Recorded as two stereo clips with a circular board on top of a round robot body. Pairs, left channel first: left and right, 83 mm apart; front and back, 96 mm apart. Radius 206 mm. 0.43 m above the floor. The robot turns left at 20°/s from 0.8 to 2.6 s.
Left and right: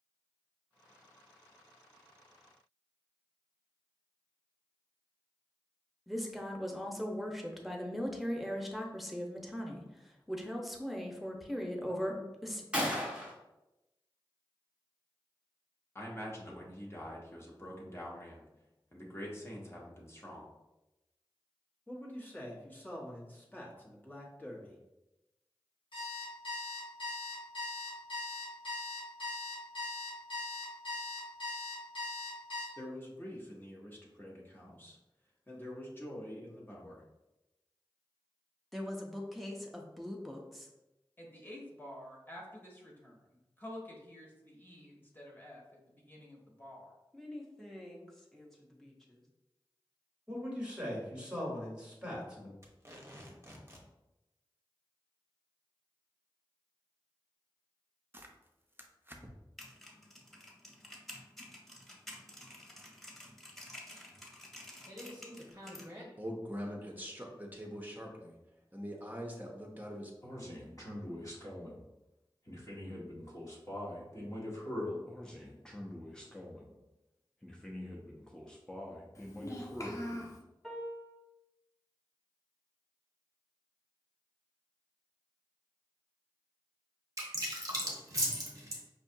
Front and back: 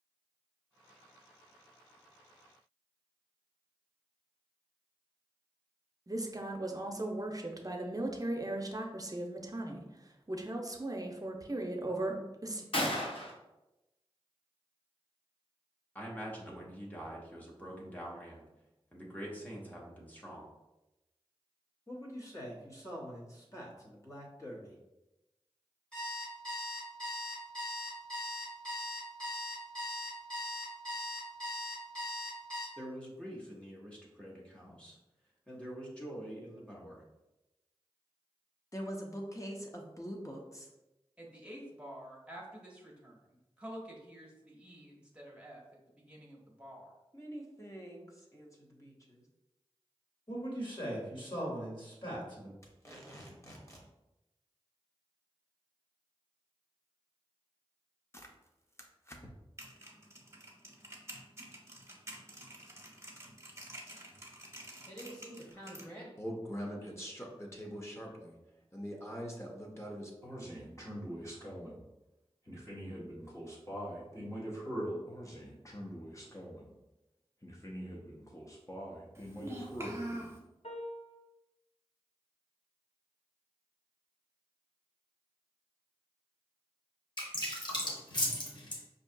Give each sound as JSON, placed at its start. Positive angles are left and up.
{"t": 6.1, "sound": "a woman speaking", "azimuth_deg": 180, "distance_m": 0.8}
{"t": 12.7, "sound": "a gunshot", "azimuth_deg": -15, "distance_m": 1.2}
{"t": 15.9, "sound": "a man speaking", "azimuth_deg": 60, "distance_m": 1.2}
{"t": 21.9, "sound": "a man speaking", "azimuth_deg": 35, "distance_m": 1.4}
{"t": 25.9, "sound": "an alarm clock", "azimuth_deg": 80, "distance_m": 1.5}
{"t": 32.8, "sound": "a man speaking", "azimuth_deg": 65, "distance_m": 1.3}
{"t": 38.7, "sound": "a woman speaking", "azimuth_deg": 0, "distance_m": 0.8}
{"t": 41.2, "sound": "a woman speaking", "azimuth_deg": 115, "distance_m": 1.2}
{"t": 47.1, "sound": "a woman speaking", "azimuth_deg": 5, "distance_m": 1.1}
{"t": 50.3, "sound": "a man speaking", "azimuth_deg": -15, "distance_m": 1.9}
{"t": 52.6, "sound": "tape being pulled", "azimuth_deg": -45, "distance_m": 1.1}
{"t": 58.1, "sound": "tearing paper", "azimuth_deg": -45, "distance_m": 0.7}
{"t": 59.6, "sound": "typing on a keyboard", "azimuth_deg": 175, "distance_m": 1.1}
{"t": 64.9, "sound": "a man speaking", "azimuth_deg": -40, "distance_m": 1.2}
{"t": 66.2, "sound": "a man speaking", "azimuth_deg": -40, "distance_m": 0.9}
{"t": 70.2, "sound": "a man speaking", "azimuth_deg": 50, "distance_m": 1.8}
{"t": 75.1, "sound": "a man speaking", "azimuth_deg": 15, "distance_m": 0.8}
{"t": 79.2, "sound": "a child speaking", "azimuth_deg": 125, "distance_m": 0.7}
{"t": 80.6, "sound": "a piano", "azimuth_deg": 5, "distance_m": 0.8}
{"t": 87.2, "sound": "dripping", "azimuth_deg": -40, "distance_m": 0.9}